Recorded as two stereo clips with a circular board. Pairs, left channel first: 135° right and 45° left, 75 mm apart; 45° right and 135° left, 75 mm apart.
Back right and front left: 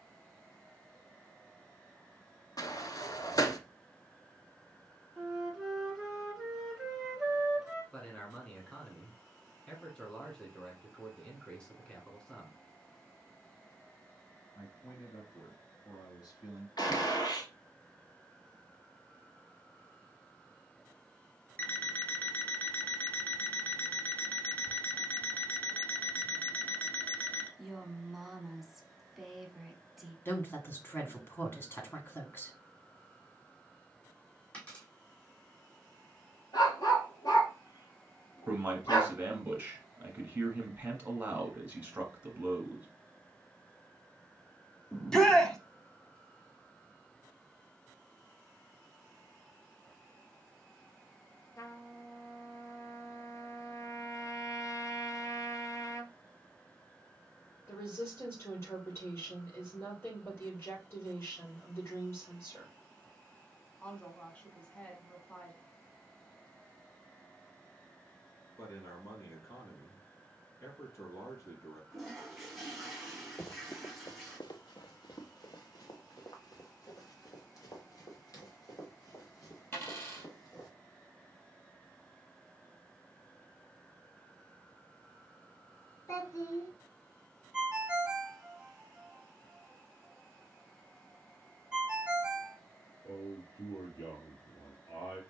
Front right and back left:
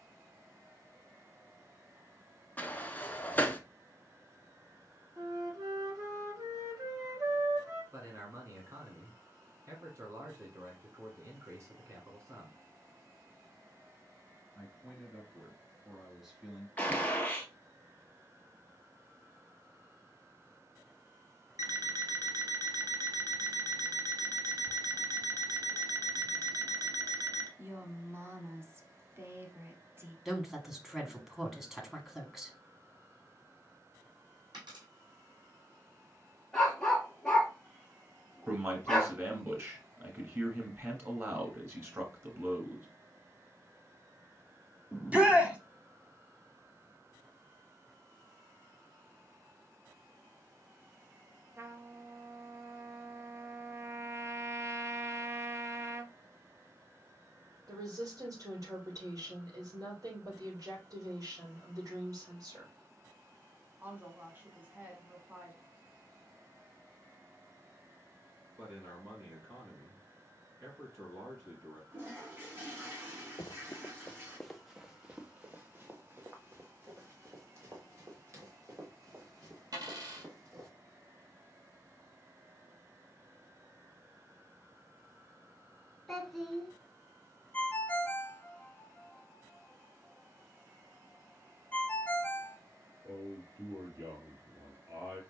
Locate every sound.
2.6 s a sliding door: 110° right, 0.6 m
5.2 s a flute: 135° left, 1.4 m
7.9 s a man speaking: 150° left, 1.6 m
14.6 s a man speaking: 140° right, 3 m
16.8 s a gunshot: 110° right, 1.0 m
21.6 s an alarm clock: 160° left, 0.6 m
27.6 s a woman speaking: 130° left, 1.2 m
30.2 s a woman speaking: 145° right, 1.3 m
34.5 s a dropped coin: 150° left, 2 m
36.5 s a dog barking: 125° right, 1.5 m
38.5 s a man speaking: 100° left, 1.7 m
44.9 s a shout: 160° left, 1.0 m
51.6 s a trumpet: 175° right, 0.6 m
57.7 s a woman speaking: 175° left, 4 m
63.8 s a woman speaking: 175° left, 1.1 m
68.6 s a man speaking: straight behind, 3.5 m
71.9 s a toilet flushing: 130° left, 1.6 m
73.4 s running footsteps: 80° right, 0.6 m; by 80.7 s straight behind, 3.5 m
79.7 s a dropped coin: 170° left, 2 m
86.1 s a child speaking: 130° right, 1.6 m
87.5 s a ringtone: 15° right, 0.9 m
93.0 s a man speaking: 170° right, 4 m